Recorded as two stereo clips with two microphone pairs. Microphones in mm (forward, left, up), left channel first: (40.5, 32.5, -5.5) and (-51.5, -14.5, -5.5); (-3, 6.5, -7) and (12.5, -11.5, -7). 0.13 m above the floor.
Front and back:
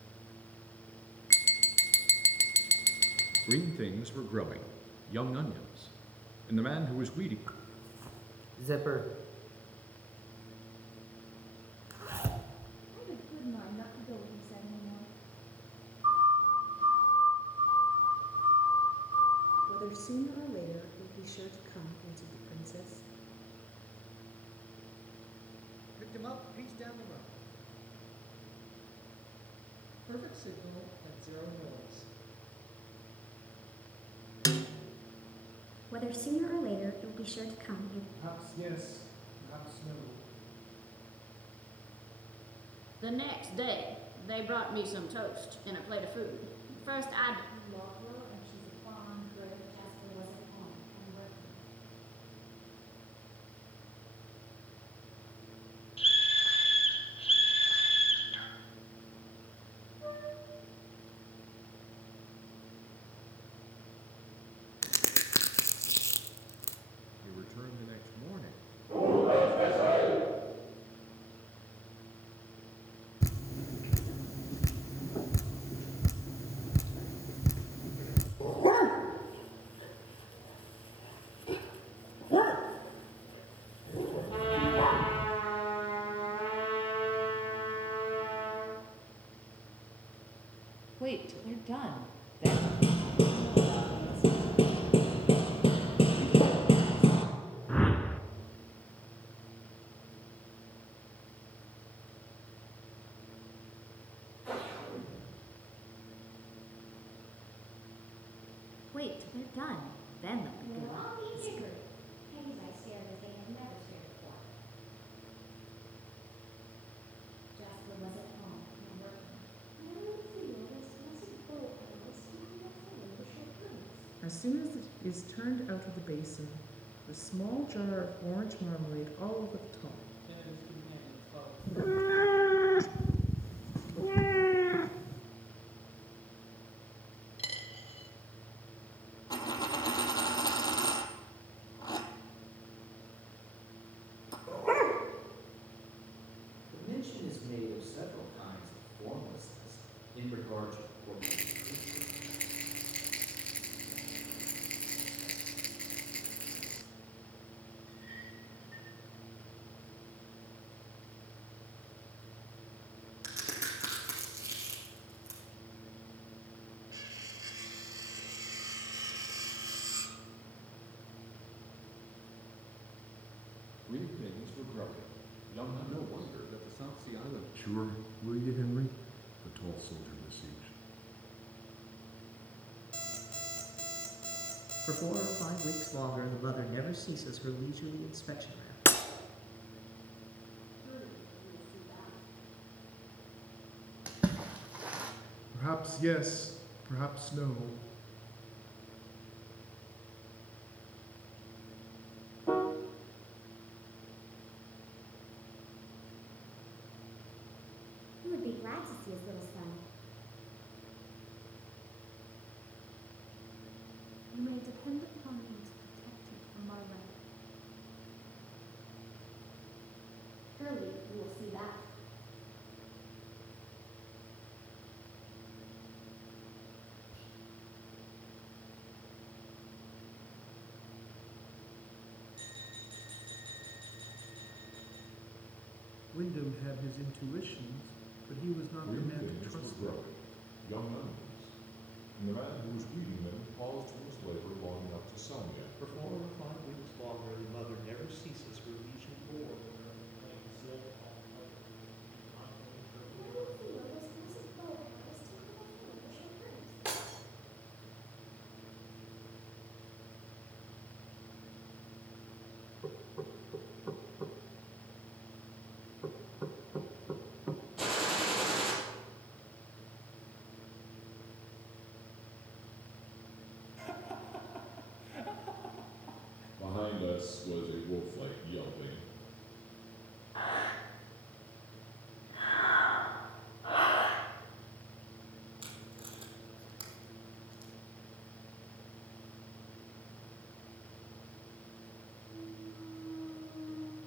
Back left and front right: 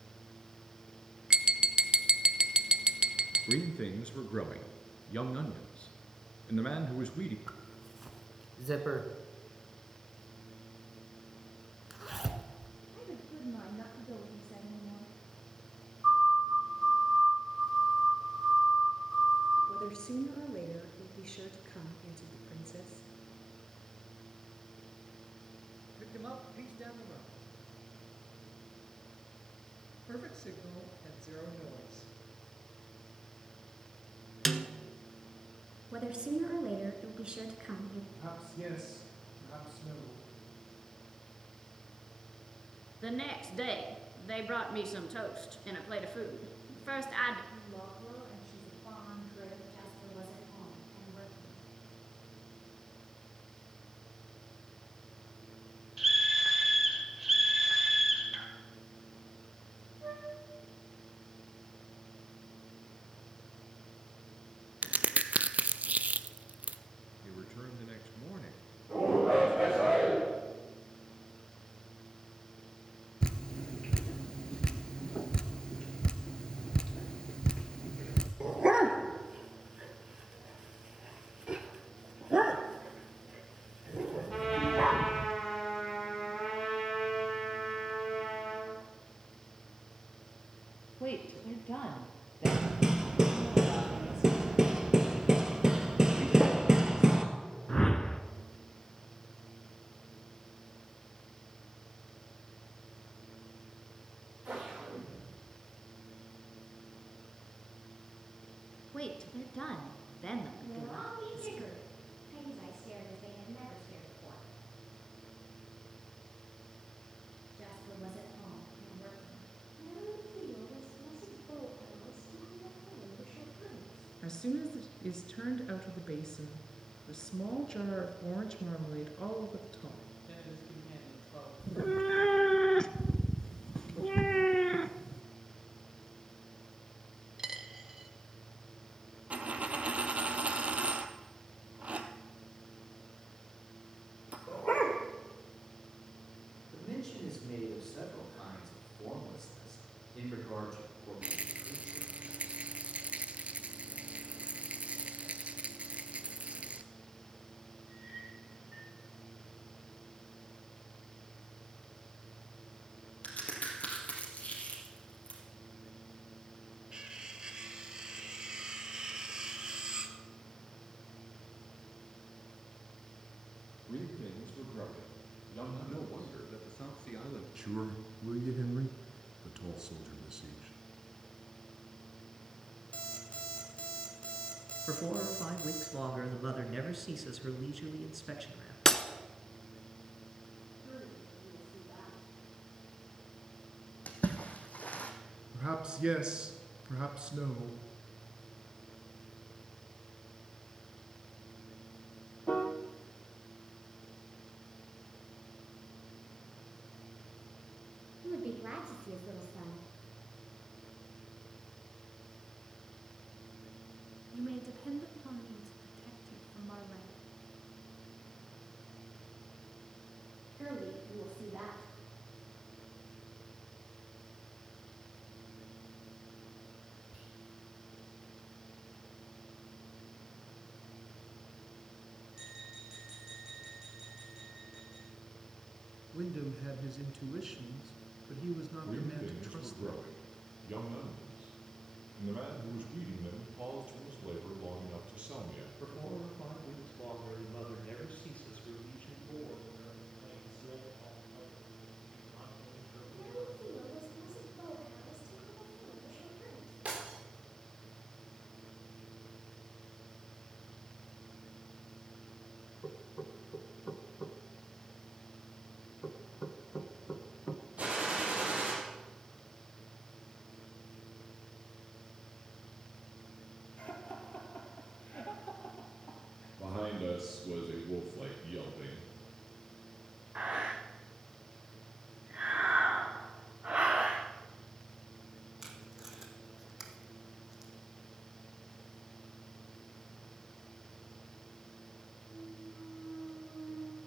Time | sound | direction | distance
1.3 | tapping | 20° right | 0.5 m
3.5 | a man speaking | 130° left | 1.5 m
7.5 | a zipper | 120° right | 1.2 m
12.9 | a woman speaking | 85° left | 2 m
16.0 | a siren | 125° right | 6.5 m
19.7 | a woman speaking | 75° left | 2 m
26.0 | a man speaking | 60° right | 1.8 m
30.1 | a woman speaking | 165° right | 2 m
34.5 | a snare drum | 50° left | 0.8 m
35.9 | a woman speaking | 50° right | 2 m
38.1 | a man speaking | 125° right | 5.5 m
43.0 | a woman speaking | 165° right | 1.5 m
47.5 | a woman speaking | 135° right | 3 m
49.7 | a woman speaking | 135° right | 9 m
56.0 | a scream | 30° left | 3 m
60.0 | a flute | 45° right | 4 m
64.8 | a crack | 35° right | 0.5 m
67.2 | a man speaking | straight behind | 1.6 m
68.9 | a shout | 110° right | 10 m
73.2 | dripping | 80° left | 0.7 m
78.4 | a dog barking | 5° left | 1.4 m
84.3 | a trumpet | 50° left | 3 m
91.0 | a woman speaking | 115° left | 2.5 m
92.5 | hammering | 15° left | 1.4 m
97.7 | a whoosh | 95° left | 0.9 m
104.5 | a whoosh | 55° right | 5 m
108.9 | a woman speaking | 90° left | 1.6 m
110.6 | a woman speaking | 140° right | 8.5 m
117.6 | a woman speaking | 130° right | 2.5 m
119.8 | a woman speaking | 150° right | 3 m
124.2 | a woman speaking | 75° left | 1.7 m
130.3 | a man speaking | straight behind | 4 m
131.6 | a cat meowing | 75° left | 0.5 m
137.4 | a dropped coin | 20° left | 0.8 m
139.3 | a dropped coin | 25° right | 1.1 m
144.5 | a dog barking | 110° left | 4 m
146.7 | a man speaking | 150° right | 6.5 m
151.2 | a rattle | 50° right | 0.7 m
157.9 | a clink | 85° right | 5.5 m
163.2 | a crack | 145° left | 3.5 m
166.9 | cutlery clinking | 105° right | 1.3 m
173.9 | a man speaking | 130° left | 4.5 m
175.9 | a man speaking | 170° left | 2 m
177.6 | a man speaking | 30° right | 1.3 m
182.9 | an alarm clock | 105° left | 1.8 m
184.9 | a man speaking | 30° left | 1.4 m
188.8 | breaking glass | 80° left | 0.7 m
190.8 | a woman speaking | 15° right | 4.5 m
194.1 | a splash | 130° left | 1.6 m
195.5 | a man speaking | 45° right | 1.7 m
202.5 | a piano | 100° left | 1.4 m
208.2 | a woman speaking | 90° right | 2.5 m
214.3 | a woman speaking | 125° right | 1.8 m
220.6 | a woman speaking | 70° right | 5 m
227.1 | whispering | 35° right | 5 m
232.3 | tapping | 115° right | 7.5 m
236.1 | a man speaking | 5° right | 1.4 m
238.9 | a man speaking | 25° right | 3.5 m
245.8 | a man speaking | 110° left | 3 m
249.3 | a man speaking | 105° right | 9 m
253.1 | a woman speaking | 105° right | 6.5 m
256.9 | breaking glass | 80° right | 8 m
262.8 | knocking | 130° left | 1.1 m
267.8 | a gunshot | 65° right | 4.5 m
273.8 | laughter | 115° left | 2.5 m
276.6 | a man speaking | 35° left | 2.5 m
280.4 | breathing | 10° right | 1.9 m
285.6 | tape being pulled | 120° right | 1.7 m
292.2 | a clunk | 100° right | 9 m